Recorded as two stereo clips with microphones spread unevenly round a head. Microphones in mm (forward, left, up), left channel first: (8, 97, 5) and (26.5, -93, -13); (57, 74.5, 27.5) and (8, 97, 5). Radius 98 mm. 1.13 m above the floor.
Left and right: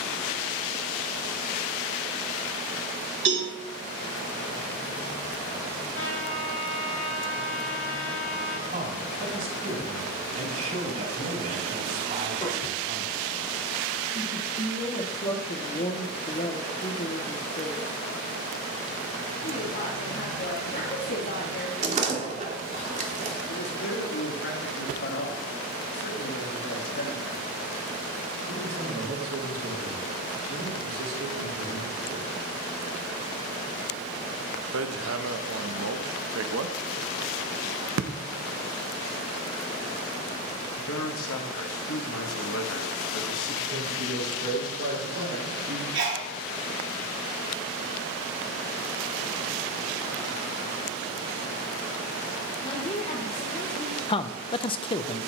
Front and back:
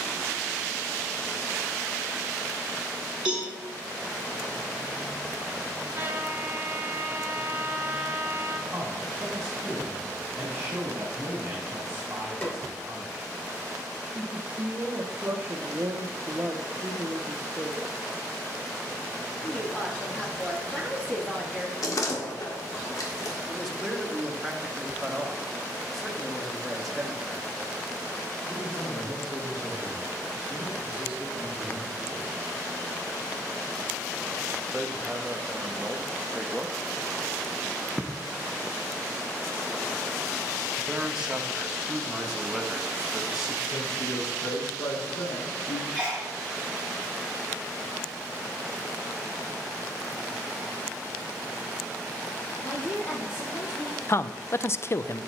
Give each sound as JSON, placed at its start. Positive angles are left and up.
{"t": 3.2, "sound": "a cowbell", "azimuth_deg": -115, "distance_m": 3.0}
{"t": 5.9, "sound": "a trumpet", "azimuth_deg": 100, "distance_m": 2.0}
{"t": 8.7, "sound": "a man speaking", "azimuth_deg": -135, "distance_m": 3.0}
{"t": 12.4, "sound": "a snare drum", "azimuth_deg": 30, "distance_m": 3.5}
{"t": 14.2, "sound": "a woman speaking", "azimuth_deg": 140, "distance_m": 1.0}
{"t": 19.4, "sound": "a woman speaking", "azimuth_deg": 50, "distance_m": 3.0}
{"t": 21.8, "sound": "a door slam", "azimuth_deg": -30, "distance_m": 1.7}
{"t": 23.5, "sound": "a man speaking", "azimuth_deg": 65, "distance_m": 2.0}
{"t": 28.4, "sound": "a man speaking", "azimuth_deg": -110, "distance_m": 3.0}
{"t": 34.7, "sound": "hammering", "azimuth_deg": -110, "distance_m": 0.7}
{"t": 40.8, "sound": "a man speaking", "azimuth_deg": 80, "distance_m": 1.2}
{"t": 43.7, "sound": "a man speaking", "azimuth_deg": -40, "distance_m": 5.0}
{"t": 45.9, "sound": "a sneeze", "azimuth_deg": -120, "distance_m": 3.0}
{"t": 52.6, "sound": "a woman speaking", "azimuth_deg": 30, "distance_m": 1.3}
{"t": 54.1, "sound": "a man speaking", "azimuth_deg": 30, "distance_m": 0.6}